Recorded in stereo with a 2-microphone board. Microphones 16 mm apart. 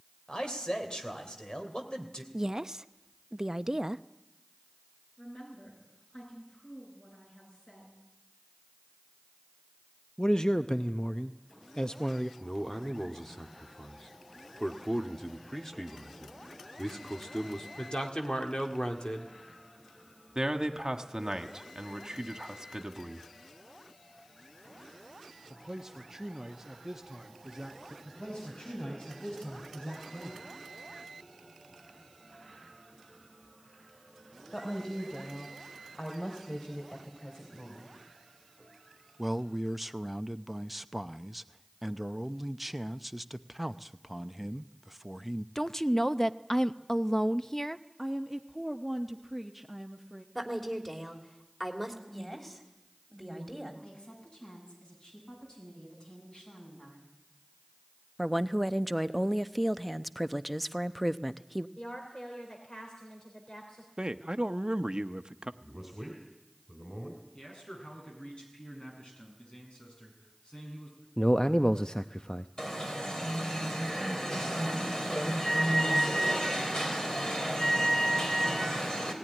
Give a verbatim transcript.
I said, Trysdale, what the do- Yes, the idea. Remember, I can prove what I have said. What is your opinion, Morgan? As one of the... No animals are sacrificed, for according to the priestly writer, this custom was... But Doctor Martineau grunted. There they passed the night and were treated hospitably. The place for true knights at this time is at the place for true knights at this time is at Clayton. But my dear General, I must mention it at the present moment. Well, we are surrounded by spies, and our only chance is to pounce upon him before he... Don't you know that I am alone here? I am a poor one to preach, I am afraid. But my dear Dale, I must... Yes, the idea. I accept the chance as a cheap opportunity of attaining Schlammenbach. For one who had enjoyed only a field hand's privileges for improvement, he... The art failure that cast him into the depths of... Hey, I don't remember you if it comes... You must wait for the moment. He asked her how he could reach Peer Napishtam, his ancestor, saying he was... No animals are sacrificed.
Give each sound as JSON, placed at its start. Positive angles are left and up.
{"t": 0.3, "sound": "a man speaking", "side_deg": 60, "distance_m": 2.5}
{"t": 2.3, "sound": "a woman speaking", "side_deg": -40, "distance_m": 0.5}
{"t": 5.2, "sound": "a woman speaking", "side_deg": 65, "distance_m": 10.0}
{"t": 10.2, "sound": "a man speaking", "side_deg": 40, "distance_m": 0.6}
{"t": 12.4, "sound": "a man speaking", "side_deg": 25, "distance_m": 1.4}
{"t": 17.8, "sound": "a man speaking", "side_deg": 70, "distance_m": 2.0}
{"t": 20.4, "sound": "a man speaking", "side_deg": -45, "distance_m": 1.5}
{"t": 25.5, "sound": "a man speaking", "side_deg": -30, "distance_m": 1.0}
{"t": 28.1, "sound": "a man speaking", "side_deg": 70, "distance_m": 5.0}
{"t": 34.5, "sound": "a woman speaking", "side_deg": 50, "distance_m": 3.5}
{"t": 39.2, "sound": "a man speaking", "side_deg": -10, "distance_m": 0.6}
{"t": 45.5, "sound": "a woman speaking", "side_deg": 20, "distance_m": 0.6}
{"t": 48.0, "sound": "a woman speaking", "side_deg": -10, "distance_m": 1.0}
{"t": 50.4, "sound": "a woman speaking", "side_deg": 10, "distance_m": 3.0}
{"t": 52.1, "sound": "a woman speaking", "side_deg": 15, "distance_m": 3.5}
{"t": 53.8, "sound": "a woman speaking", "side_deg": 65, "distance_m": 7.5}
{"t": 58.2, "sound": "a woman speaking", "side_deg": 0, "distance_m": 0.6}
{"t": 61.8, "sound": "a woman speaking", "side_deg": 50, "distance_m": 3.5}
{"t": 64.0, "sound": "a man speaking", "side_deg": -65, "distance_m": 0.8}
{"t": 65.6, "sound": "a man speaking", "side_deg": 0, "distance_m": 3.0}
{"t": 67.3, "sound": "a man speaking", "side_deg": 80, "distance_m": 7.0}
{"t": 71.2, "sound": "a man speaking", "side_deg": 50, "distance_m": 0.5}
{"t": 72.6, "sound": "an alarm", "side_deg": 45, "distance_m": 4.0}